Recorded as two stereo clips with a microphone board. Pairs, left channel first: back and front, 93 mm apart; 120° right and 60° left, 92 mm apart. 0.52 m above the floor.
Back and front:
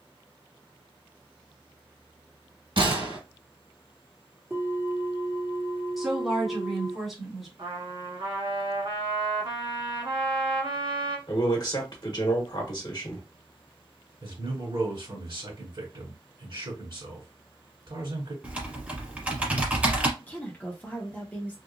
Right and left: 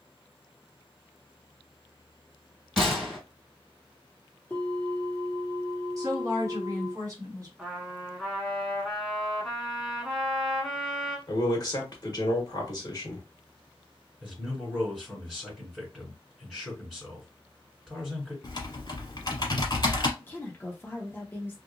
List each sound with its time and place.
2.8 s a gunshot: 30° right, 1.8 m
4.5 s a bell: 55° right, 1.0 m
6.0 s a woman speaking: 85° left, 1.4 m
7.6 s a trumpet: 30° right, 1.1 m
11.3 s a man speaking: 150° right, 1.0 m
14.2 s a man speaking: 35° right, 1.7 m
18.4 s typing on a keyboard: 75° right, 1.1 m
20.2 s a woman speaking: 135° right, 0.8 m